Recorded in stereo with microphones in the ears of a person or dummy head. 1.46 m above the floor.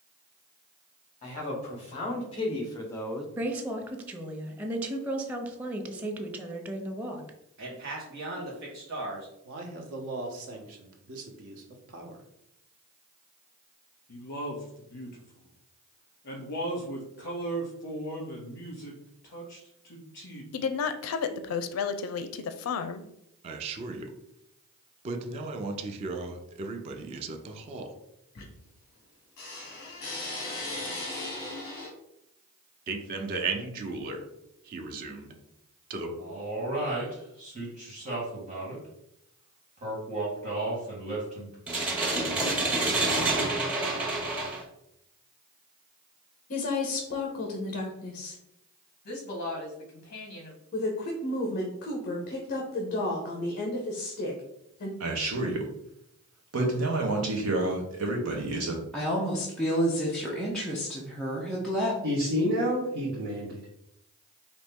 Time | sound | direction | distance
1.2 | a man speaking | 30° left (ahead or behind) | 2 m
3.4 | a woman speaking | 10° right (ahead or behind) | 0.7 m
7.6 | a man speaking | 55° right (ahead or behind) | 1.4 m
9.4 | a man speaking | 75° right (ahead or behind) | 1.1 m
14.1 | a man speaking | 50° left (ahead or behind) | 2 m
20.5 | a woman speaking | 85° left | 0.5 m
23.4 | a man speaking | 35° right (ahead or behind) | 0.6 m
28.4 | a squeak | 40° left (ahead or behind) | 1.5 m
32.9 | a man speaking | 50° right (ahead or behind) | 0.9 m
36.2 | a man speaking | 35° right (ahead or behind) | 2 m
41.7 | dishes clattering | 10° right (ahead or behind) | 0.8 m
46.5 | a woman speaking | 35° left (ahead or behind) | 0.9 m
49.0 | a woman speaking | 40° left (ahead or behind) | 1.5 m
50.7 | a woman speaking | 40° left (ahead or behind) | 0.9 m
55.0 | a man speaking | 70° right (ahead or behind) | 1.1 m
58.9 | a woman speaking | centre (ahead or behind) | 0.6 m
62.0 | a man speaking | 55° right (ahead or behind) | 1.1 m